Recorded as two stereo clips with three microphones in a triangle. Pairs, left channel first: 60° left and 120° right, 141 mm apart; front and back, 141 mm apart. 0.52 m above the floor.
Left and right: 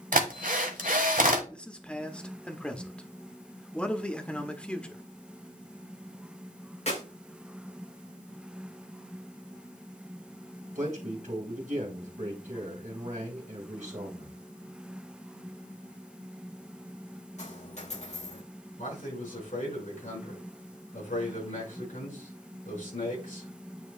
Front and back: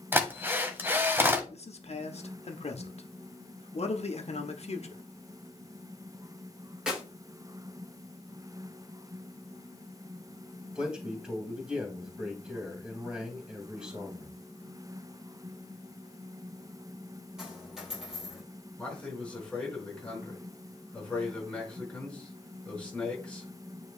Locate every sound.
0.1 s a drill: 105° right, 1.4 m
1.5 s a man speaking: 20° right, 1.1 m
6.9 s a clap: 95° left, 5 m
10.8 s a man speaking: 95° right, 2.5 m
17.4 s a dropped coin: 95° left, 5.5 m
18.8 s a man speaking: 80° left, 5 m